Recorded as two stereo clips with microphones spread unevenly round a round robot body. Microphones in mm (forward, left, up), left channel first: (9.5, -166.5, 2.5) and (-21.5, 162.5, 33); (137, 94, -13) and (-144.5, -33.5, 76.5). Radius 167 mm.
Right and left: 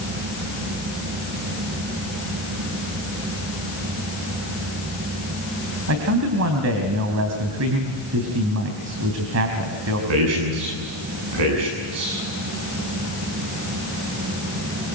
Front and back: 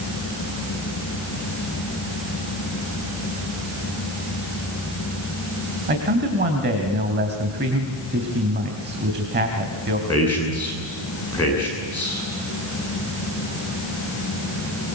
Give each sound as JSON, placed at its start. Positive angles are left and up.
{"t": 5.9, "sound": "a man speaking", "azimuth_deg": 145, "distance_m": 3.5}
{"t": 10.1, "sound": "a man speaking", "azimuth_deg": 105, "distance_m": 7.0}